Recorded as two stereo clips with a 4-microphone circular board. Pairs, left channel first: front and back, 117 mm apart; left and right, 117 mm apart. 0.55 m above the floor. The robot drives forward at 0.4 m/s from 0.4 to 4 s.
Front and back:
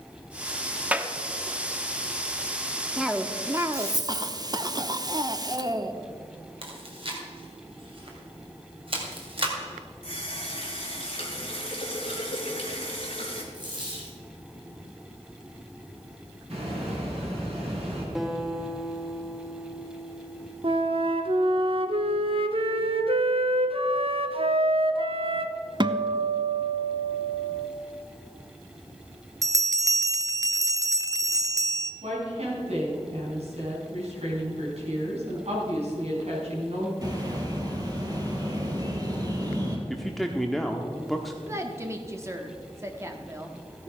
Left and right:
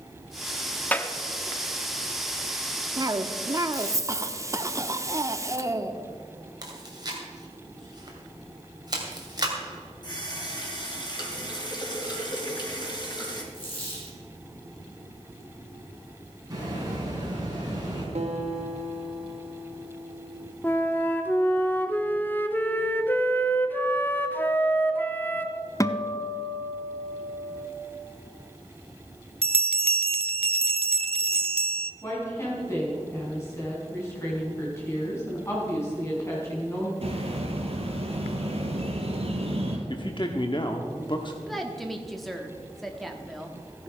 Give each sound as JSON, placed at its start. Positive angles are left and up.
{"t": 0.9, "sound": "a clap", "azimuth_deg": 130, "distance_m": 0.7}
{"t": 3.0, "sound": "a cough", "azimuth_deg": -95, "distance_m": 0.7}
{"t": 6.6, "sound": "chewing", "azimuth_deg": -140, "distance_m": 2.5}
{"t": 10.0, "sound": "a running tap", "azimuth_deg": 40, "distance_m": 2.5}
{"t": 13.5, "sound": "a dropped coin", "azimuth_deg": 130, "distance_m": 4.0}
{"t": 16.5, "sound": "a bird", "azimuth_deg": -150, "distance_m": 4.5}
{"t": 18.1, "sound": "a guitar", "azimuth_deg": -95, "distance_m": 1.3}
{"t": 20.6, "sound": "a flute", "azimuth_deg": 160, "distance_m": 0.8}
{"t": 25.8, "sound": "a guitar", "azimuth_deg": 145, "distance_m": 0.6}
{"t": 29.4, "sound": "a bell", "azimuth_deg": -120, "distance_m": 0.5}
{"t": 32.0, "sound": "a woman speaking", "azimuth_deg": 155, "distance_m": 4.5}
{"t": 37.0, "sound": "a bird", "azimuth_deg": -125, "distance_m": 2.5}
{"t": 39.9, "sound": "a man speaking", "azimuth_deg": 90, "distance_m": 0.8}
{"t": 41.5, "sound": "a woman speaking", "azimuth_deg": 175, "distance_m": 1.2}